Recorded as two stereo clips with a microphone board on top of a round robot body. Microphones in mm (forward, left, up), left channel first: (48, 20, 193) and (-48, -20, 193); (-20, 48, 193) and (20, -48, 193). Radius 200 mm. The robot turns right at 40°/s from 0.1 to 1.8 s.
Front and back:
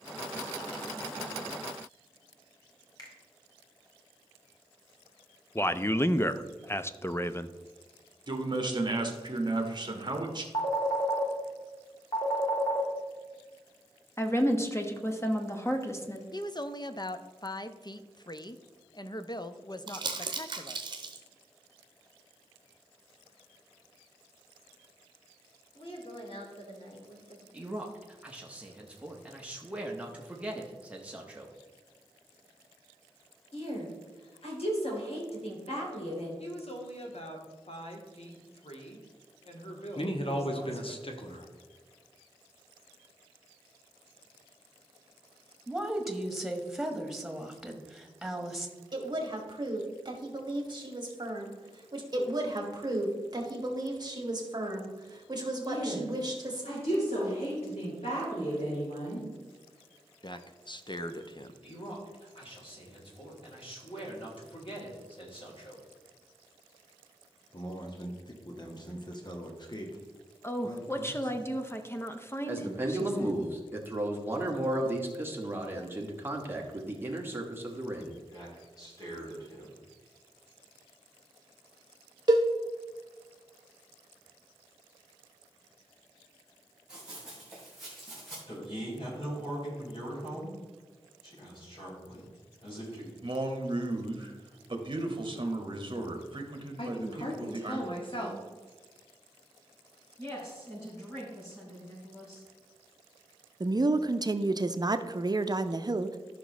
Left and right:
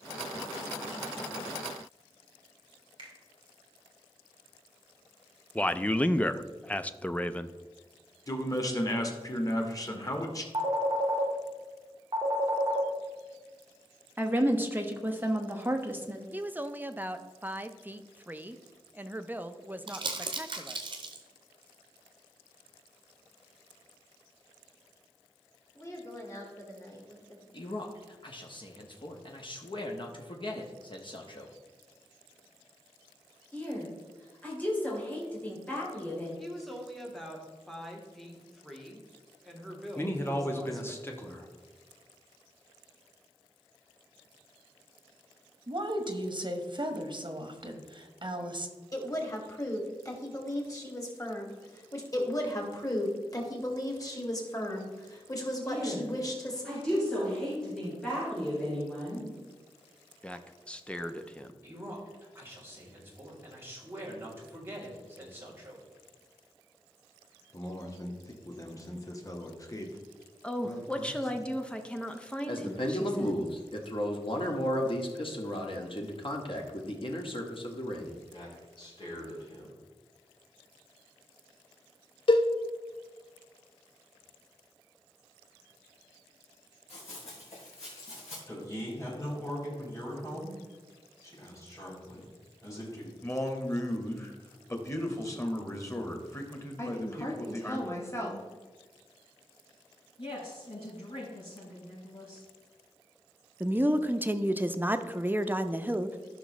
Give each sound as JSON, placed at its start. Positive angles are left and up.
{"t": 3.0, "sound": "a finger snap", "azimuth_deg": -30, "distance_m": 2.5}
{"t": 5.5, "sound": "a man speaking", "azimuth_deg": 55, "distance_m": 0.6}
{"t": 8.3, "sound": "a man speaking", "azimuth_deg": 165, "distance_m": 1.6}
{"t": 10.5, "sound": "a phone ringing", "azimuth_deg": -25, "distance_m": 2.0}
{"t": 14.2, "sound": "a woman speaking", "azimuth_deg": -15, "distance_m": 1.4}
{"t": 16.3, "sound": "a woman speaking", "azimuth_deg": 0, "distance_m": 0.8}
{"t": 19.9, "sound": "crumpling", "azimuth_deg": -110, "distance_m": 0.7}
{"t": 25.8, "sound": "a woman speaking", "azimuth_deg": 55, "distance_m": 2.5}
{"t": 27.5, "sound": "a man speaking", "azimuth_deg": 130, "distance_m": 1.2}
{"t": 33.5, "sound": "a woman speaking", "azimuth_deg": 40, "distance_m": 2.5}
{"t": 36.4, "sound": "a woman speaking", "azimuth_deg": 25, "distance_m": 1.9}
{"t": 40.0, "sound": "a man speaking", "azimuth_deg": 45, "distance_m": 1.3}
{"t": 45.7, "sound": "a woman speaking", "azimuth_deg": -70, "distance_m": 1.5}
{"t": 48.9, "sound": "a woman speaking", "azimuth_deg": 165, "distance_m": 2.0}
{"t": 52.1, "sound": "a woman speaking", "azimuth_deg": 160, "distance_m": 2.0}
{"t": 55.6, "sound": "a woman speaking", "azimuth_deg": 30, "distance_m": 3.5}
{"t": 60.2, "sound": "a man speaking", "azimuth_deg": 35, "distance_m": 0.9}
{"t": 61.6, "sound": "a man speaking", "azimuth_deg": 0, "distance_m": 3.0}
{"t": 67.5, "sound": "a man speaking", "azimuth_deg": 60, "distance_m": 1.5}
{"t": 70.4, "sound": "a woman speaking", "azimuth_deg": 45, "distance_m": 1.0}
{"t": 72.5, "sound": "a man speaking", "azimuth_deg": 135, "distance_m": 1.8}
{"t": 78.3, "sound": "a man speaking", "azimuth_deg": 75, "distance_m": 4.5}
{"t": 82.3, "sound": "a cowbell", "azimuth_deg": 150, "distance_m": 0.7}
{"t": 86.9, "sound": "running footsteps", "azimuth_deg": 120, "distance_m": 3.0}
{"t": 88.5, "sound": "a man speaking", "azimuth_deg": 55, "distance_m": 4.5}
{"t": 93.2, "sound": "a man speaking", "azimuth_deg": 170, "distance_m": 1.8}
{"t": 96.8, "sound": "a woman speaking", "azimuth_deg": 50, "distance_m": 1.5}
{"t": 100.2, "sound": "a woman speaking", "azimuth_deg": 95, "distance_m": 4.5}
{"t": 103.6, "sound": "a woman speaking", "azimuth_deg": -130, "distance_m": 0.8}